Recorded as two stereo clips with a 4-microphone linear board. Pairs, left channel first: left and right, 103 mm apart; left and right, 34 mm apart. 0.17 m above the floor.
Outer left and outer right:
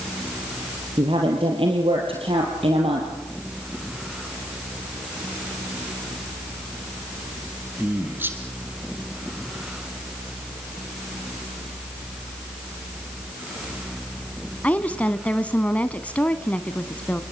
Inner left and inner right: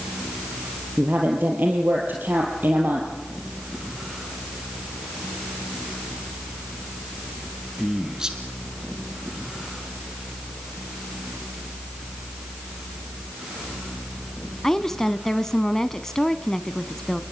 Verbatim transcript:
You haven't done any work to count in a month. Ease. I understand that there was some romantic story connected with its build.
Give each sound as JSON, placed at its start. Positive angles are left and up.
{"t": 1.0, "sound": "a woman speaking", "side_deg": -60, "distance_m": 3.5}
{"t": 7.8, "sound": "a man speaking", "side_deg": -20, "distance_m": 5.0}
{"t": 14.6, "sound": "a woman speaking", "side_deg": 15, "distance_m": 1.1}